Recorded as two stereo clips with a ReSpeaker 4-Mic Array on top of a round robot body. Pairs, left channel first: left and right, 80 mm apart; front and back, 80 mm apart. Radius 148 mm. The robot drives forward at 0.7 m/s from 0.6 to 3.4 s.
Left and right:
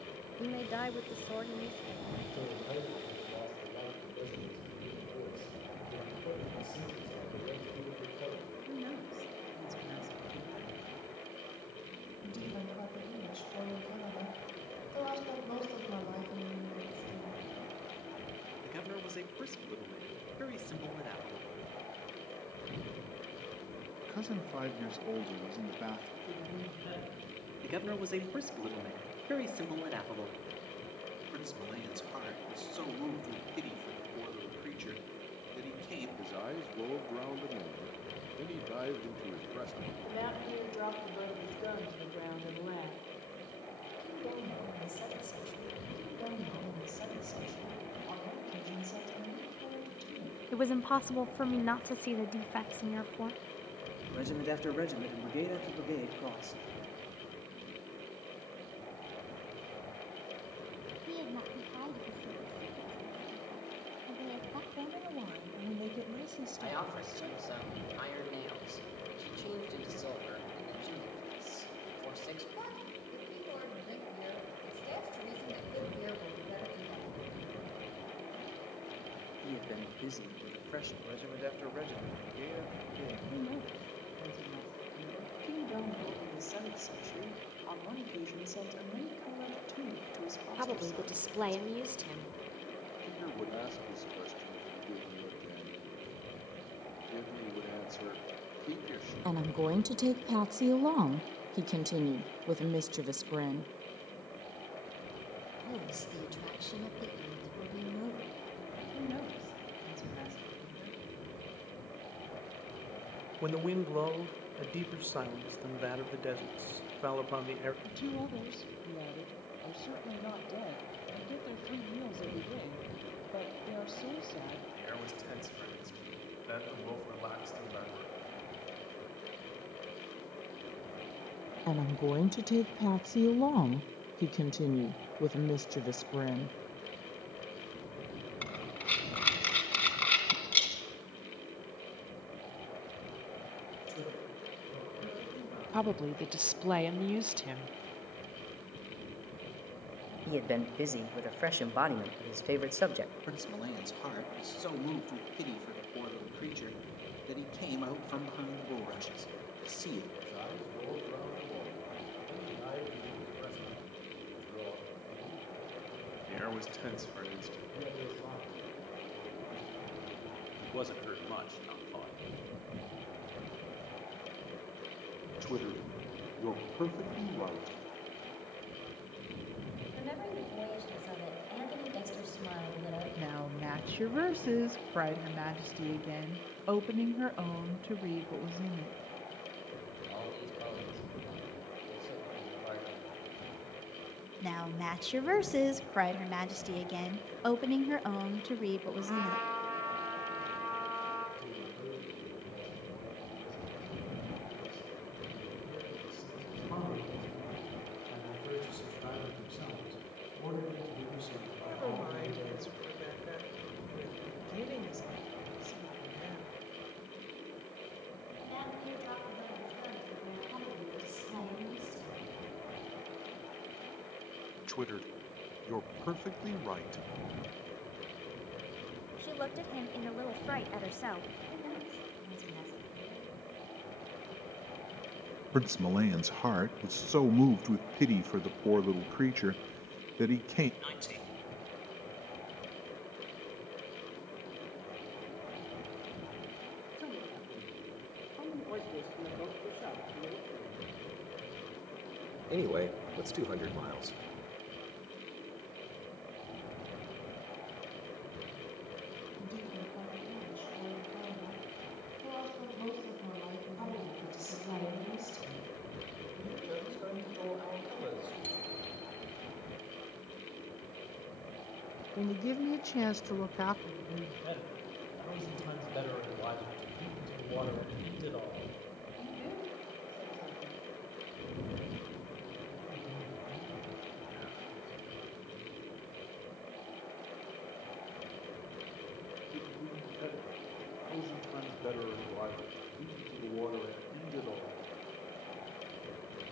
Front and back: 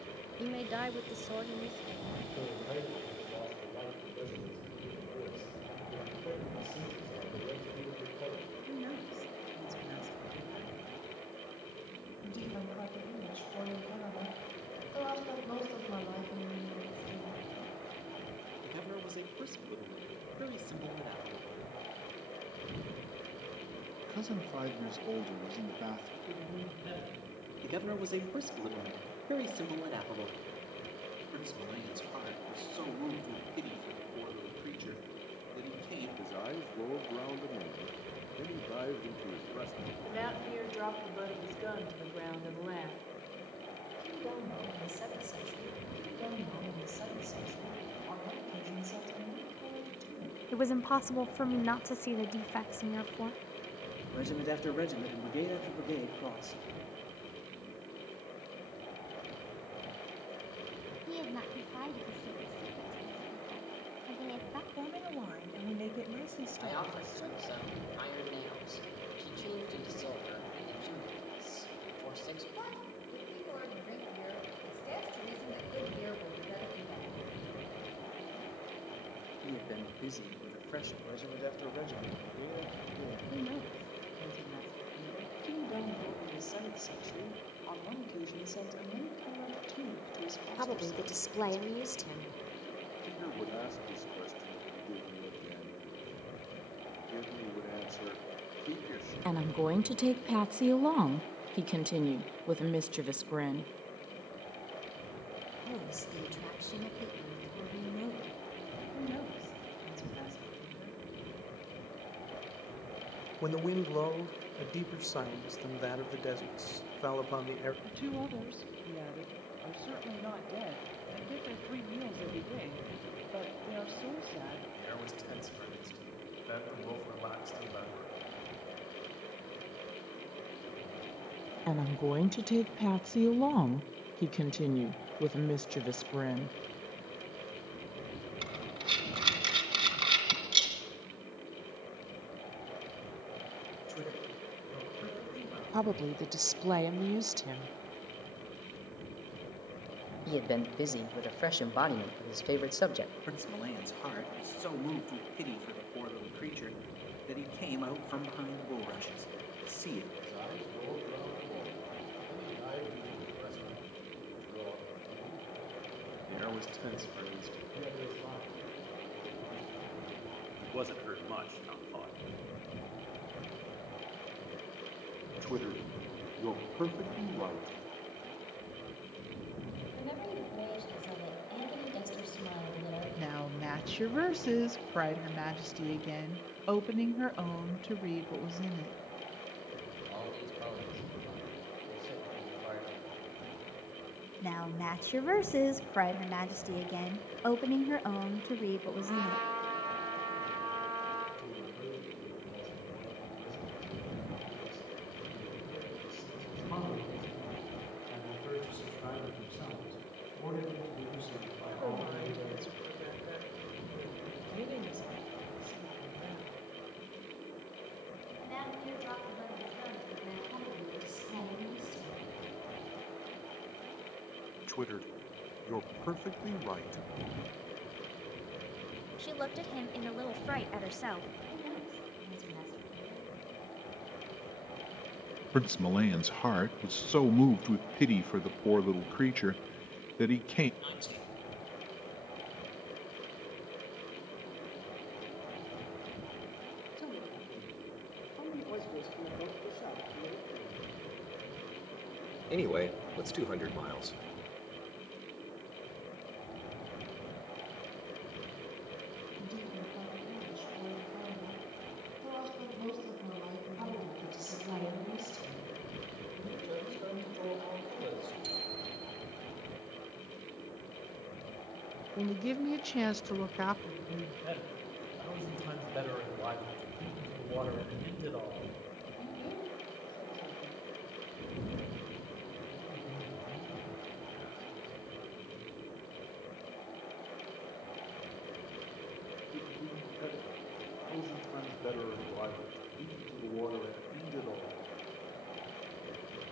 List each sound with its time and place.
0.4 s a woman speaking: 100° left, 0.6 m; by 2.2 s 165° left, 1.3 m
2.3 s a man speaking: 65° left, 4 m; by 8.5 s 80° left, 3.5 m
8.7 s a woman speaking: 135° right, 2.5 m
12.2 s a woman speaking: 70° left, 4.5 m
18.6 s a man speaking: 170° left, 1.4 m
24.0 s a man speaking: 165° right, 1.1 m
26.3 s a man speaking: 150° left, 9 m
27.6 s a man speaking: 165° right, 2 m
31.3 s a man speaking: 175° right, 3 m
36.2 s a man speaking: 10° right, 1.1 m
40.0 s a woman speaking: 90° left, 3.5 m
44.0 s a woman speaking: 100° left, 5 m
46.0 s a woman speaking: 130° left, 4.5 m
50.5 s a woman speaking: 35° left, 0.5 m
54.1 s a man speaking: 45° left, 2.0 m
61.1 s a woman speaking: 110° right, 1.3 m
64.8 s a woman speaking: 120° right, 1.5 m
66.6 s a man speaking: 40° left, 3 m
72.6 s a woman speaking: 65° left, 6 m
79.4 s a man speaking: 45° left, 1.4 m
81.0 s a man speaking: 20° right, 1.1 m
83.3 s a woman speaking: 80° left, 1.5 m
85.4 s a woman speaking: 35° left, 2.5 m
90.6 s a woman speaking: 25° right, 1.2 m
93.0 s a man speaking: 50° left, 2 m
99.2 s a woman speaking: 105° right, 0.6 m
105.6 s a woman speaking: 55° left, 2.5 m
108.9 s a woman speaking: 50° left, 5 m
113.4 s a man speaking: 35° right, 1.1 m
117.8 s a woman speaking: 110° left, 1.5 m
124.8 s a man speaking: 45° left, 4 m
131.7 s a woman speaking: 80° left, 0.5 m
138.4 s breathing: 160° left, 2.5 m
143.9 s a man speaking: 90° left, 9.5 m
145.7 s a woman speaking: 160° right, 0.6 m
150.3 s a man speaking: 35° right, 1.0 m
153.3 s a man speaking: 65° left, 2 m
160.2 s a man speaking: 150° left, 5.5 m
166.3 s a man speaking: 170° left, 1.4 m
167.7 s a man speaking: 130° left, 3 m
170.6 s a man speaking: 125° left, 2 m
175.4 s a man speaking: 120° left, 2 m
179.9 s a woman speaking: 20° left, 4.5 m
183.2 s a woman speaking: 100° right, 0.8 m
190.1 s a man speaking: 135° left, 5 m
194.4 s a woman speaking: 5° right, 0.9 m
199.0 s a trumpet: 155° right, 3.5 m
201.4 s a man speaking: 85° left, 7.5 m
206.7 s a man speaking: 70° left, 7 m
211.6 s a woman speaking: 175° left, 3.5 m
218.4 s a woman speaking: 85° left, 6 m
220.5 s a woman speaking: 160° right, 9 m
224.7 s a man speaking: 20° left, 0.5 m
229.2 s a woman speaking: 80° left, 1.1 m
231.5 s a woman speaking: 150° left, 5 m
235.5 s a man speaking: 65° right, 0.5 m
240.8 s a man speaking: 15° left, 3.5 m
246.9 s a man speaking: 25° left, 2.5 m
252.5 s a man speaking: 90° right, 1.1 m
259.4 s a woman speaking: 155° left, 8 m
263.8 s a woman speaking: 145° left, 9 m
266.3 s a man speaking: 165° right, 5 m
268.4 s a bicycle bell: 160° left, 3.5 m
272.2 s a woman speaking: 90° left, 0.6 m
273.9 s a man speaking: 115° left, 4.5 m
279.2 s a woman speaking: 15° left, 2.5 m
282.7 s a man speaking: 30° left, 7.5 m
289.5 s a man speaking: 50° left, 2 m